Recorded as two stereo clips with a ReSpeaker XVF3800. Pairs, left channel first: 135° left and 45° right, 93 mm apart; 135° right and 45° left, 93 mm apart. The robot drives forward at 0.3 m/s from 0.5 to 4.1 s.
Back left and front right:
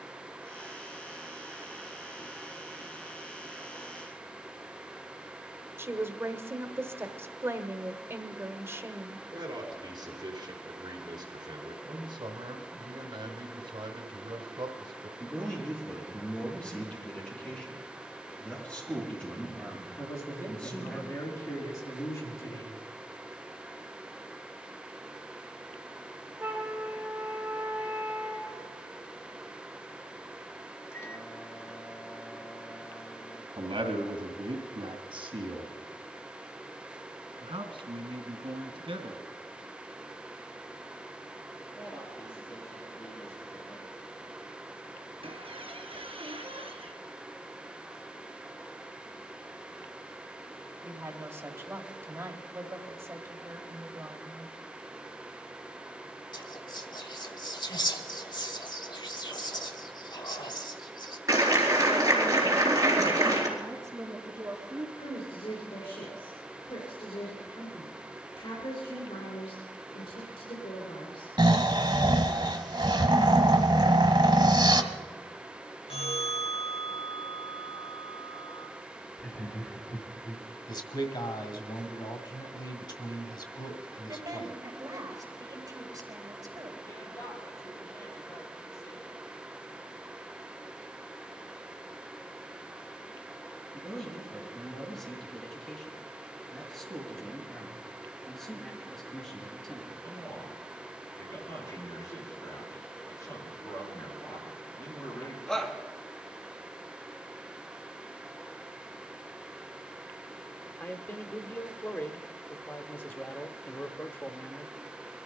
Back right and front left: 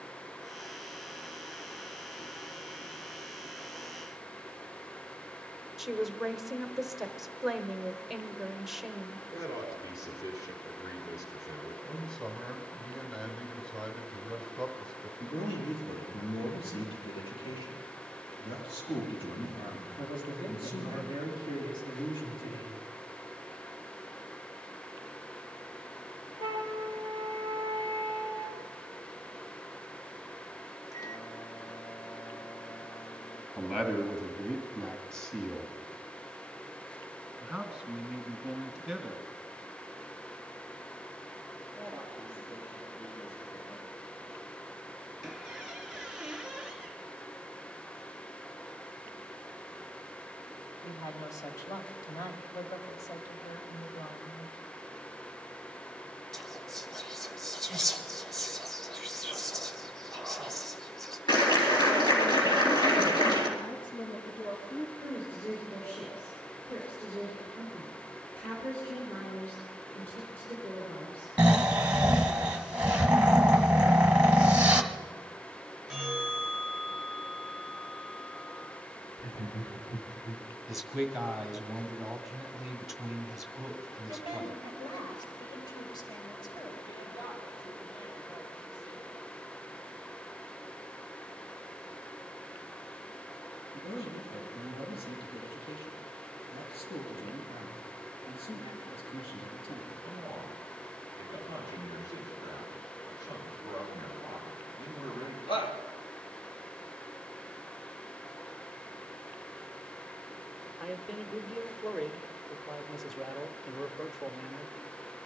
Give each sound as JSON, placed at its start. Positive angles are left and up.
{"t": 5.8, "sound": "a woman speaking", "azimuth_deg": -40, "distance_m": 0.9}
{"t": 9.3, "sound": "a man speaking", "azimuth_deg": -85, "distance_m": 3.5}
{"t": 11.8, "sound": "a man speaking", "azimuth_deg": -55, "distance_m": 1.5}
{"t": 15.2, "sound": "a man speaking", "azimuth_deg": -150, "distance_m": 7.0}
{"t": 20.0, "sound": "a man speaking", "azimuth_deg": -175, "distance_m": 5.5}
{"t": 26.4, "sound": "a flute", "azimuth_deg": -120, "distance_m": 7.0}
{"t": 30.9, "sound": "a microwave", "azimuth_deg": -170, "distance_m": 1.5}
{"t": 33.6, "sound": "a man speaking", "azimuth_deg": -55, "distance_m": 3.0}
{"t": 37.4, "sound": "a man speaking", "azimuth_deg": -45, "distance_m": 2.5}
{"t": 41.8, "sound": "a man speaking", "azimuth_deg": 180, "distance_m": 5.5}
{"t": 45.2, "sound": "a squeak", "azimuth_deg": -45, "distance_m": 2.5}
{"t": 50.8, "sound": "a woman speaking", "azimuth_deg": -100, "distance_m": 1.6}
{"t": 56.3, "sound": "whispering", "azimuth_deg": 140, "distance_m": 2.0}
{"t": 61.3, "sound": "a clap", "azimuth_deg": -100, "distance_m": 4.0}
{"t": 63.6, "sound": "a woman speaking", "azimuth_deg": -105, "distance_m": 4.5}
{"t": 65.0, "sound": "a woman speaking", "azimuth_deg": 155, "distance_m": 4.0}
{"t": 71.4, "sound": "snoring", "azimuth_deg": -30, "distance_m": 1.2}
{"t": 75.9, "sound": "a bell", "azimuth_deg": 135, "distance_m": 6.0}
{"t": 79.2, "sound": "laughter", "azimuth_deg": -175, "distance_m": 1.4}
{"t": 80.7, "sound": "a man speaking", "azimuth_deg": 130, "distance_m": 2.0}
{"t": 84.1, "sound": "a woman speaking", "azimuth_deg": -95, "distance_m": 4.5}
{"t": 86.8, "sound": "a woman speaking", "azimuth_deg": -175, "distance_m": 9.5}
{"t": 93.7, "sound": "a man speaking", "azimuth_deg": -140, "distance_m": 5.0}
{"t": 100.0, "sound": "a man speaking", "azimuth_deg": 180, "distance_m": 6.5}
{"t": 105.5, "sound": "a shout", "azimuth_deg": -145, "distance_m": 3.0}
{"t": 110.8, "sound": "a man speaking", "azimuth_deg": 145, "distance_m": 0.9}